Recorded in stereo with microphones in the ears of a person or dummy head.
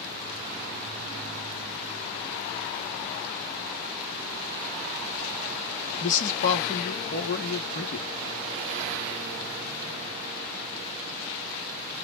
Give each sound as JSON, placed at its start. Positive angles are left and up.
{"t": 6.0, "sound": "a man speaking", "side_deg": 40, "distance_m": 0.7}